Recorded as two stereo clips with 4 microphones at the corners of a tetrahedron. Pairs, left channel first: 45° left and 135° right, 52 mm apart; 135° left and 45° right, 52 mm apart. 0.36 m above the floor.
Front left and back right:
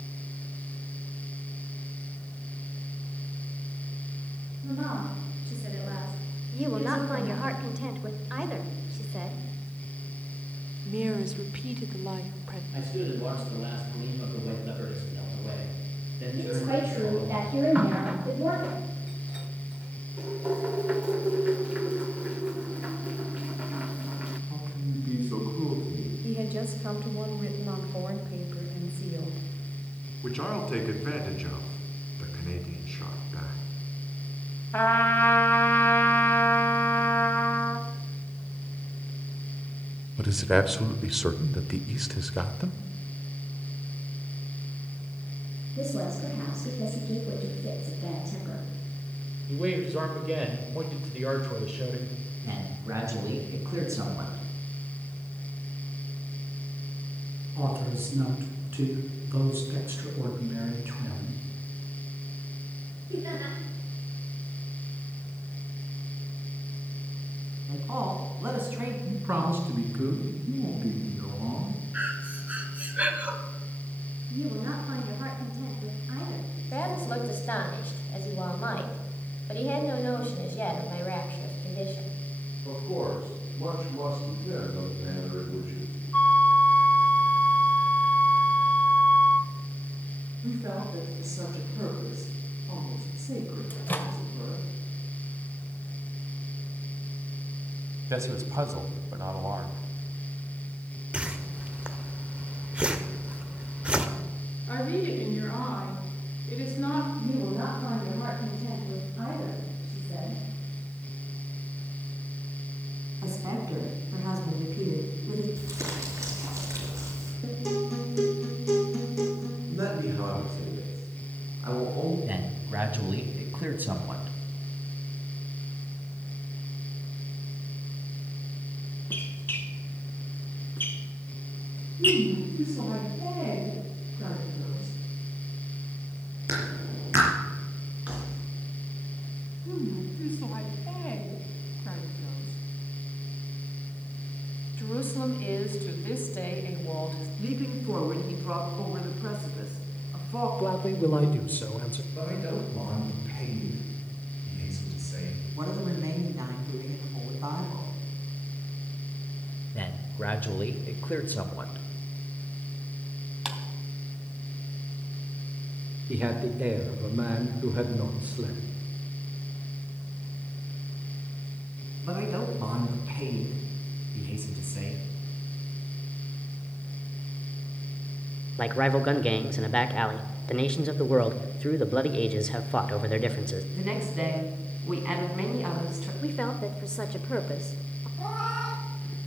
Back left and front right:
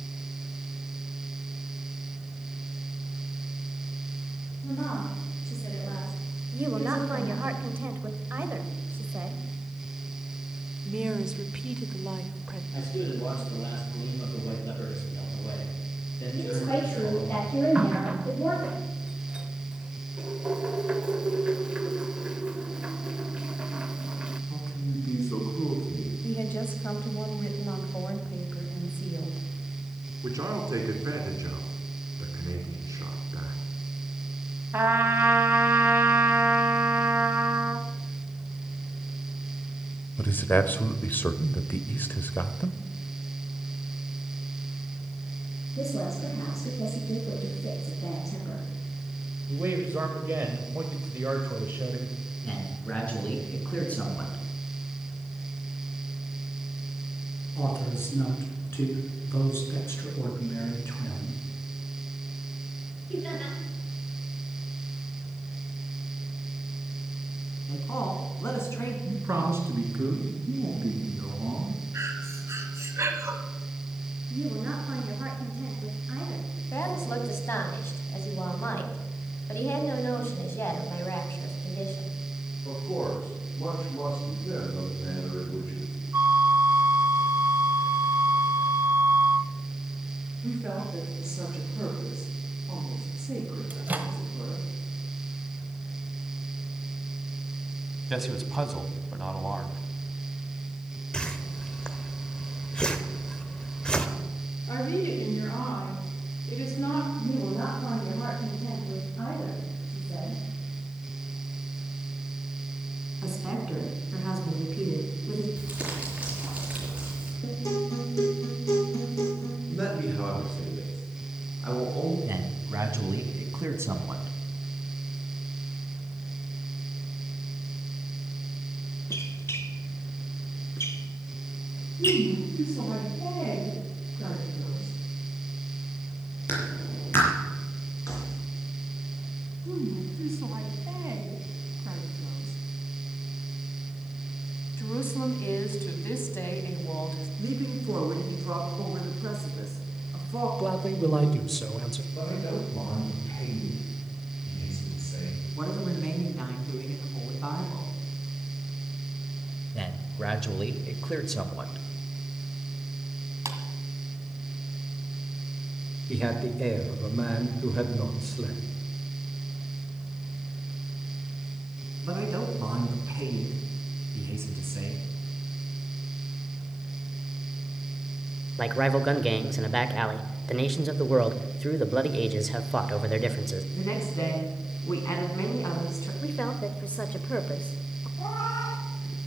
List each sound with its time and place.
4.6 s a woman speaking: 175° left, 6.5 m; by 7.5 s 135° left, 4 m
6.5 s a woman speaking: 65° right, 1.7 m
10.8 s a woman speaking: 95° right, 0.9 m
12.7 s a man speaking: 170° left, 9 m
16.4 s a woman speaking: 175° right, 9 m
17.8 s a running tap: 85° right, 0.8 m
24.5 s a man speaking: 165° left, 3.5 m
26.2 s a woman speaking: straight behind, 2.5 m
30.2 s a man speaking: 35° right, 3.5 m
34.7 s a trumpet: straight ahead, 2 m
40.2 s a man speaking: 145° left, 1.0 m
45.8 s a woman speaking: 130° left, 4.5 m
49.5 s a man speaking: 55° right, 1.8 m
52.4 s a man speaking: 160° right, 5 m
57.5 s a man speaking: straight behind, 4.5 m
63.1 s laughter: 140° right, 9.5 m
67.7 s a man speaking: 175° left, 3 m
69.0 s a man speaking: 85° right, 4.5 m
71.9 s breathing: 70° right, 1.9 m
74.3 s a woman speaking: 110° right, 5.5 m
76.7 s a woman speaking: 100° left, 3 m
82.7 s a man speaking: 175° left, 8.5 m
86.1 s a flute: 15° right, 0.6 m
90.4 s a woman speaking: 120° right, 7 m
93.7 s a microwave: 5° left, 1.6 m
98.1 s a man speaking: 130° right, 1.7 m
101.1 s a whoosh: 175° right, 1.3 m
104.7 s a woman speaking: 110° left, 6.5 m
107.2 s a woman speaking: 170° left, 7 m
113.2 s a woman speaking: 130° right, 4.5 m
115.6 s crumpling: 110° right, 6 m
117.4 s a guitar: 135° left, 6 m
119.7 s a man speaking: 140° right, 5.5 m
122.2 s a man speaking: 80° right, 2 m
129.1 s a squeak: 95° left, 1.3 m
132.0 s a woman speaking: 175° right, 8 m
136.5 s a clap: 175° right, 5.5 m
138.1 s keys jangling: 160° left, 4 m
139.7 s a woman speaking: 10° right, 2 m
144.8 s a woman speaking: 95° left, 2 m
147.4 s a woman speaking: 60° right, 3.5 m
150.6 s a man speaking: 50° left, 1.5 m
152.1 s a man speaking: 135° left, 7 m
155.6 s a woman speaking: 130° right, 3.5 m
159.7 s a man speaking: 55° left, 1.3 m
163.4 s a clap: 55° right, 2 m
166.1 s a man speaking: 145° right, 1.5 m
172.0 s a man speaking: 85° right, 3 m
178.6 s a man speaking: 50° left, 0.9 m
183.7 s a woman speaking: 150° left, 4 m
186.2 s a woman speaking: 100° left, 0.9 m
188.2 s a cat meowing: 130° left, 2.5 m